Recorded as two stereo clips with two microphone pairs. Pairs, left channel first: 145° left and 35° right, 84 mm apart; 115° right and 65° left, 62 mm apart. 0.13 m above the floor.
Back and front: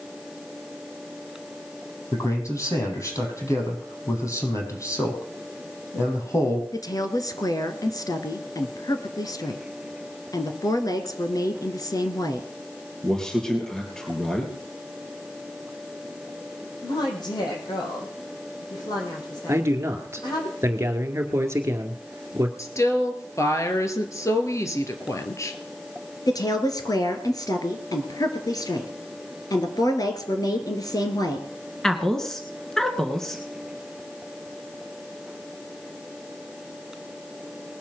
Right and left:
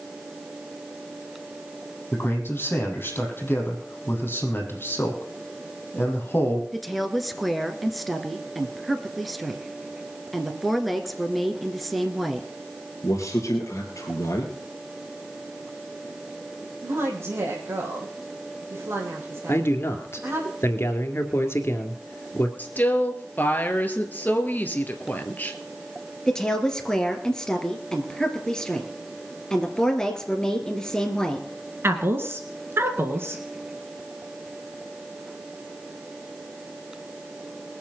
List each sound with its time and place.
2.1 s a man speaking: 165° right, 4.5 m
6.7 s a woman speaking: 155° left, 1.5 m
13.0 s a man speaking: 135° right, 2.5 m
16.8 s a woman speaking: 115° left, 5 m
19.5 s a man speaking: 85° right, 1.9 m
22.6 s a woman speaking: 170° right, 2.0 m
26.3 s a woman speaking: 170° left, 2 m
31.8 s a woman speaking: 65° left, 1.8 m